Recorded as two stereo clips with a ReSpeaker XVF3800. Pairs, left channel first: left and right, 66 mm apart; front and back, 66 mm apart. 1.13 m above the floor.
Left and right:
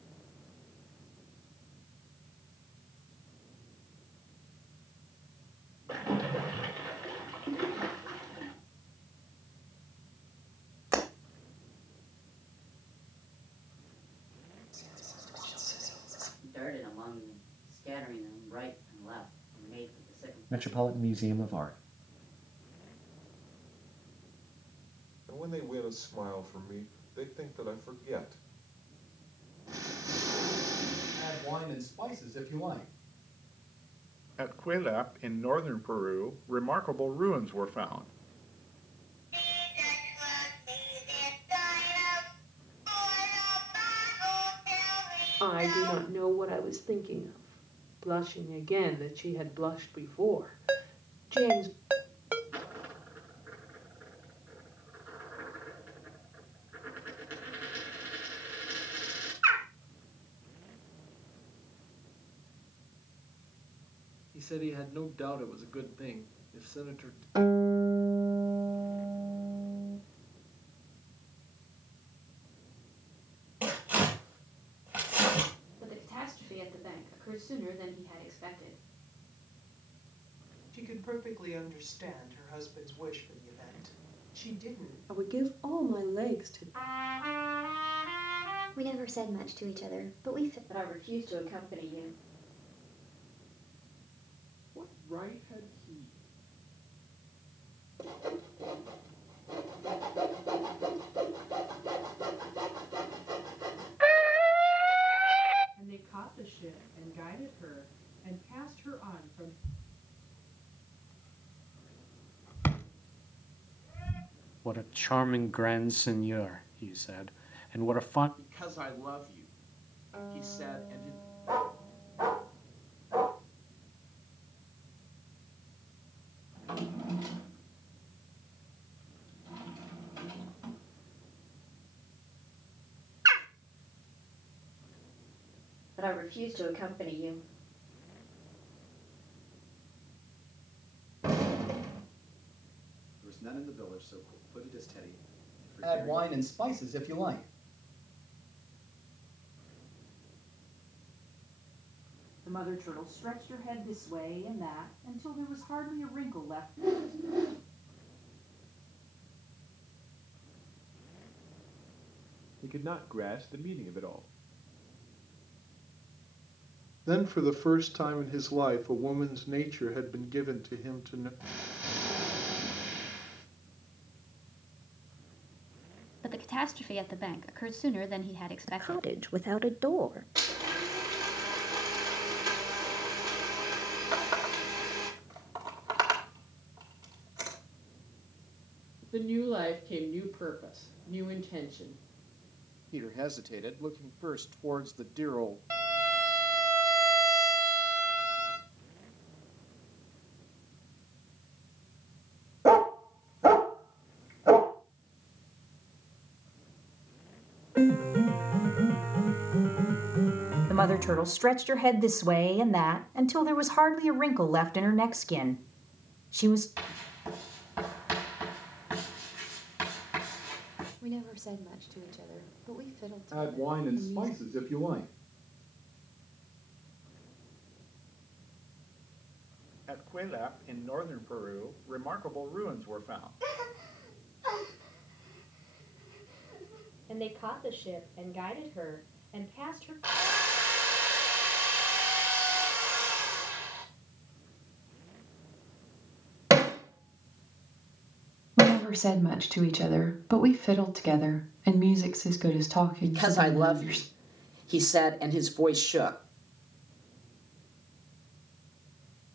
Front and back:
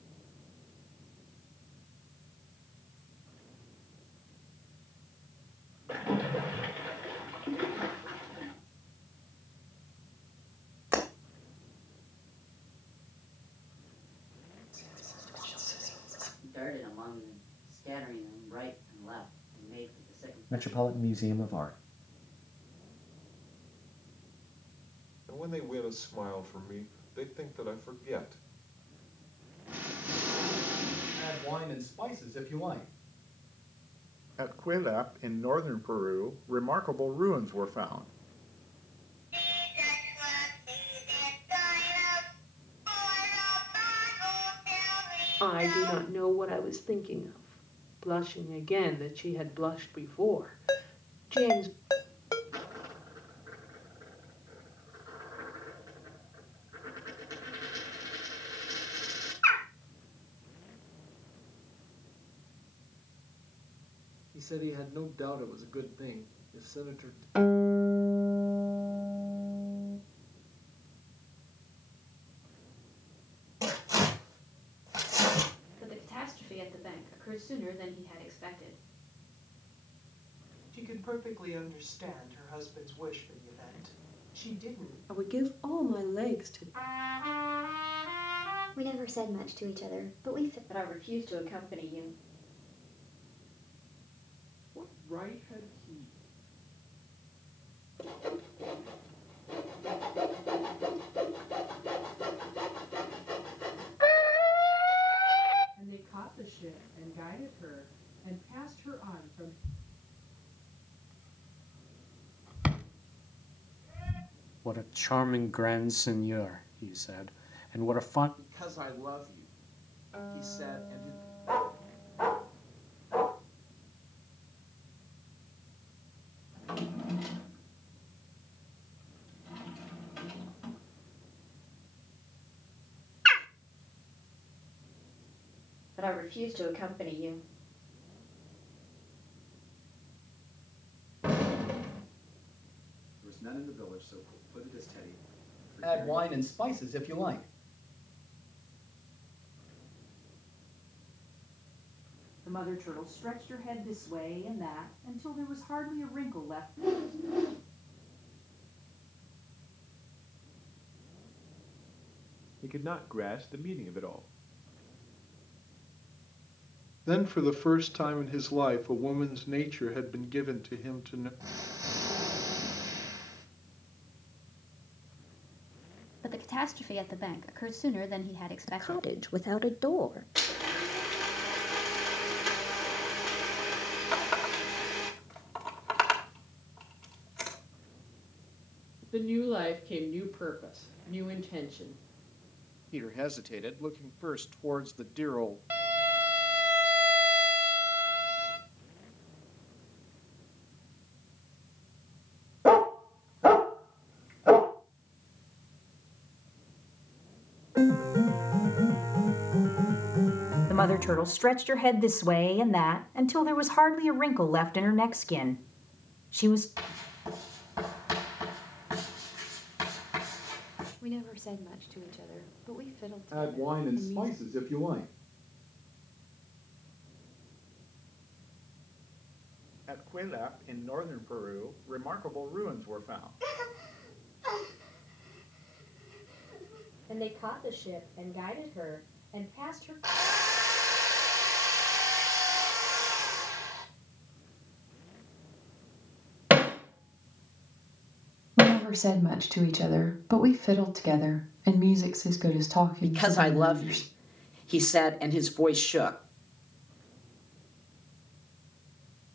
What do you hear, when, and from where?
5.9 s a splash: 120° right, 4 m
10.9 s breaking glass: 130° right, 2.5 m
14.7 s whispering: 65° right, 2.5 m
16.4 s a man speaking: 130° right, 5.5 m
20.5 s a man speaking: 25° right, 0.9 m
25.3 s a man speaking: 75° right, 3.5 m
29.7 s an explosion: 115° right, 1.4 m
31.2 s a man speaking: 70° right, 5 m
34.4 s a man speaking: 160° right, 1.0 m
39.3 s singing: 125° right, 1.9 m
45.4 s a woman speaking: 80° right, 2.5 m
50.7 s a ringtone: 25° right, 0.8 m
52.5 s a dropped coin: 145° right, 7 m
59.4 s a bird: 40° right, 1.8 m
64.3 s a man speaking: 155° right, 2.5 m
67.3 s a guitar: 105° right, 1.5 m
73.6 s tearing paper: 155° right, 5.5 m
75.8 s a woman speaking: 95° right, 3.5 m
80.7 s a woman speaking: 115° right, 8.5 m
85.1 s a woman speaking: 90° right, 2.5 m
86.7 s a trumpet: 130° right, 5.5 m
88.8 s a woman speaking: 130° right, 3 m
90.7 s a woman speaking: 85° right, 3.5 m
94.8 s a woman speaking: 100° right, 2.5 m
98.0 s sawing: 75° right, 3 m
104.0 s a scream: 15° right, 0.5 m
105.8 s a woman speaking: 145° right, 6 m
109.6 s a thud: 125° left, 1.0 m
114.7 s a man speaking: 20° left, 0.6 m
118.4 s a woman speaking: 155° right, 2.5 m
120.1 s a guitar: 95° right, 5.5 m
121.5 s a dog barking: 75° right, 3.5 m
126.5 s a drawer: 95° right, 4 m
133.2 s a bird: 80° right, 0.8 m
136.0 s a woman speaking: 105° right, 4.5 m
141.2 s an explosion: 110° right, 2.5 m
143.2 s a man speaking: 120° right, 7.5 m
145.8 s a man speaking: 65° right, 2.5 m
152.4 s a woman speaking: 95° right, 3 m
156.8 s a whoosh: 100° right, 3.5 m
162.6 s a man speaking: 95° right, 0.8 m
167.1 s a man speaking: 80° right, 1.4 m
171.4 s an explosion: 155° right, 2.0 m
176.2 s a woman speaking: 10° left, 0.8 m
178.7 s a woman speaking: 35° right, 0.5 m
180.3 s a blender: 95° right, 2.5 m
184.1 s a running tap: 85° right, 2.5 m
189.0 s a woman speaking: 95° right, 2.0 m
192.9 s a man speaking: 85° right, 1.0 m
195.7 s a violin: 120° right, 1.8 m
202.7 s a dog barking: 115° right, 1.7 m
207.8 s a piano: 145° right, 1.5 m
210.7 s a woman speaking: 50° right, 1.2 m
216.8 s writing: 140° right, 5.5 m
221.0 s a woman speaking: 65° right, 1.8 m
223.3 s a man speaking: 140° right, 1.6 m
229.9 s a man speaking: 135° right, 1.8 m
233.4 s a gasp: 90° right, 5.5 m
237.1 s a woman speaking: 155° right, 5.5 m
240.0 s a drill: 145° right, 1.8 m
246.5 s hammering: 120° right, 0.9 m
248.6 s a woman speaking: 145° right, 3 m
253.0 s a woman speaking: 80° right, 1.7 m